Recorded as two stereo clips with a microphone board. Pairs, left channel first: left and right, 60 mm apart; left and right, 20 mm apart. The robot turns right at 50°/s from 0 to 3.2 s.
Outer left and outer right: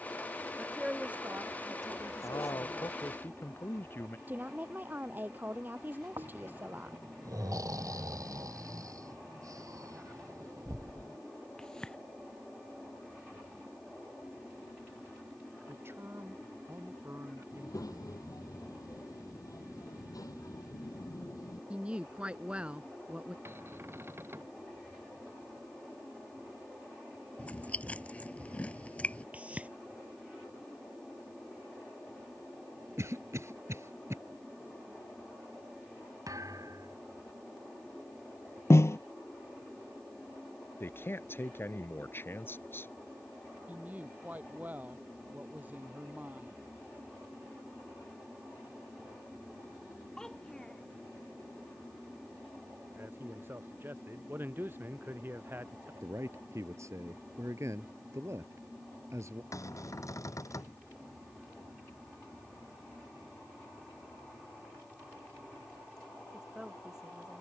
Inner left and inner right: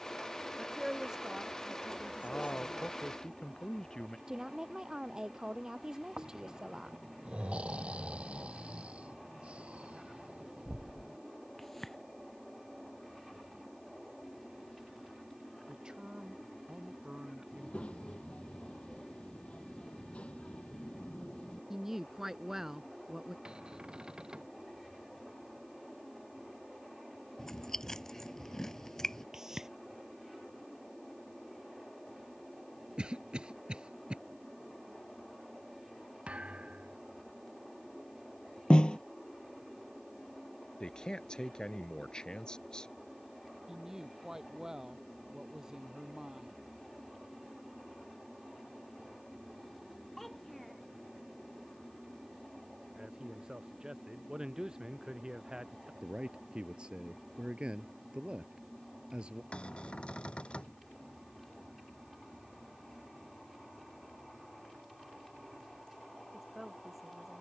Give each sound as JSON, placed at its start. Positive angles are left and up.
{"t": 0.6, "sound": "a woman speaking", "azimuth_deg": 175}
{"t": 2.2, "sound": "a man speaking", "azimuth_deg": 95}
{"t": 4.3, "sound": "a woman speaking", "side_deg": -30}
{"t": 6.2, "sound": "snoring", "side_deg": -70}
{"t": 11.6, "sound": "a whoosh", "side_deg": 15}
{"t": 15.7, "sound": "a man speaking", "side_deg": -40}
{"t": 17.5, "sound": "a child speaking", "side_deg": 70}
{"t": 21.7, "sound": "a woman speaking", "side_deg": -20}
{"t": 23.4, "sound": "a cupboard door", "side_deg": -40}
{"t": 27.4, "sound": "chewing", "side_deg": 20}
{"t": 29.3, "sound": "a whoosh", "side_deg": -20}
{"t": 33.0, "sound": "a cough", "side_deg": -50}
{"t": 36.3, "sound": "a thud", "side_deg": -65}
{"t": 38.7, "sound": "a snare drum", "side_deg": 50}
{"t": 40.8, "sound": "a man speaking", "side_deg": 40}
{"t": 43.7, "sound": "a woman speaking", "side_deg": -30}
{"t": 50.2, "sound": "a child speaking", "side_deg": 10}
{"t": 53.0, "sound": "a man speaking", "side_deg": -35}
{"t": 56.0, "sound": "a man speaking", "side_deg": -55}
{"t": 59.5, "sound": "a cupboard door", "side_deg": 60}
{"t": 66.3, "sound": "a woman speaking", "side_deg": -10}